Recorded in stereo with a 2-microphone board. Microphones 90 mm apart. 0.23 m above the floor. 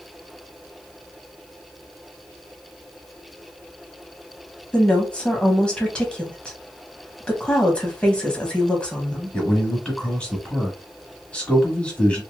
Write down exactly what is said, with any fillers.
The notes are almost articulate. The clouds have faces as he looks on them. Yet when he looked across the park, the scope of his vision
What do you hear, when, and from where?
4.7 s a woman speaking: 10° left (ahead or behind), 1.1 m
9.3 s a man speaking: 10° left (ahead or behind), 1.4 m